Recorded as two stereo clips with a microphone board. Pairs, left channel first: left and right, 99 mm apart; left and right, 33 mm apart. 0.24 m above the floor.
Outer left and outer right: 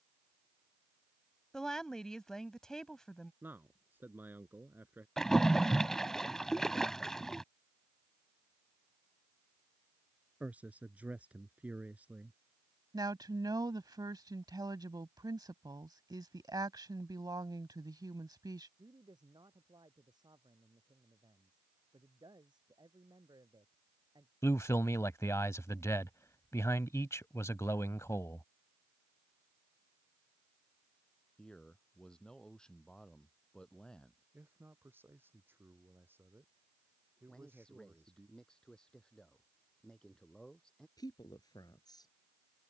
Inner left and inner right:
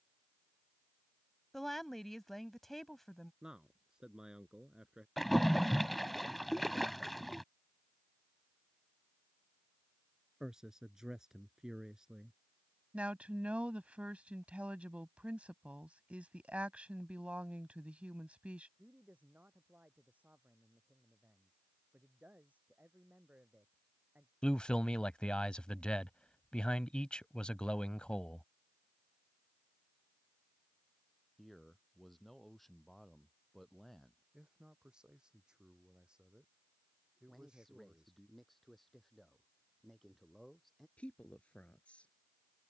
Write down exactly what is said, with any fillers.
The landlady is laying the table for them. Now, said my uncle, after Ursus addressed him furiously. Now, to know the first intelligible principles is the action belonging to the human species. Duty does not apply to the sovereign in the Kingdom of End, but it does to every member of it. And blue filmy like the eyes of the dead, behind each was a glowing coal. Here was no ocean bottom, but land. If not precisely true when I said it, it when was it has sure raised, to be mixed to a stiff dough, make into loaves and people of France.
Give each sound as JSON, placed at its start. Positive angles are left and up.
{"t": 1.5, "sound": "a woman speaking", "side_deg": 5}
{"t": 3.4, "sound": "a man speaking", "side_deg": -20}
{"t": 5.2, "sound": "a splash", "side_deg": 5}
{"t": 10.4, "sound": "a man speaking", "side_deg": -15}
{"t": 12.9, "sound": "a woman speaking", "side_deg": -40}
{"t": 18.8, "sound": "a man speaking", "side_deg": -45}
{"t": 24.4, "sound": "a man speaking", "side_deg": 30}
{"t": 31.4, "sound": "a man speaking", "side_deg": 5}
{"t": 34.3, "sound": "a man speaking", "side_deg": -20}
{"t": 37.3, "sound": "a man speaking", "side_deg": 5}
{"t": 41.0, "sound": "a woman speaking", "side_deg": 40}